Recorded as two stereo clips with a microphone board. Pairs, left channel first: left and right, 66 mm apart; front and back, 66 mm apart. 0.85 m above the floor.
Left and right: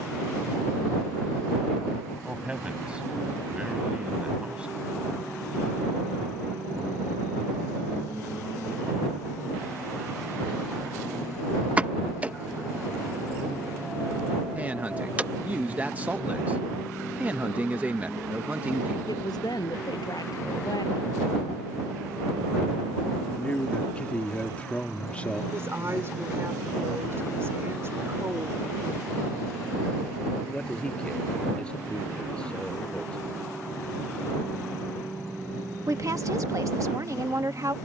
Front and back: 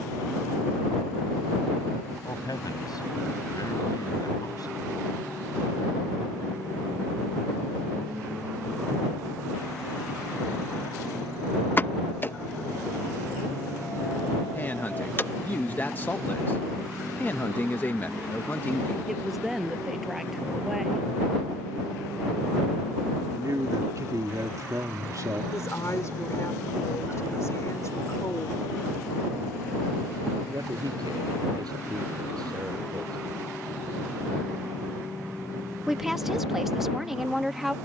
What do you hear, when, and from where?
2.2 s a man speaking: 15° right
11.8 s a pop: 35° right
14.6 s a man speaking: 40° right
19.1 s a woman speaking: 95° left
23.3 s a man speaking: 155° left
25.5 s a woman speaking: 40° right
30.4 s a man speaking: 165° left
35.9 s a woman speaking: 95° right